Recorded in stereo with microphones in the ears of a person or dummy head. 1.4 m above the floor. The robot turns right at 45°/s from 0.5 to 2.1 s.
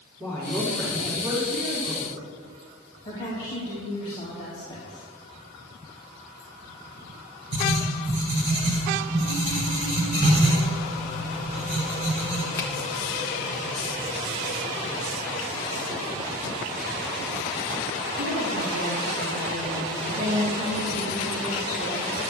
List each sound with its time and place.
0.2 s a woman speaking: 165° left, 3.5 m; by 2.2 s 125° right, 3.5 m
3.0 s a woman speaking: 25° left (ahead or behind), 2.5 m
7.5 s writing: 45° right (ahead or behind), 5.5 m
12.6 s a finger snap: 10° left (ahead or behind), 1.4 m
18.2 s a woman speaking: 50° right (ahead or behind), 4 m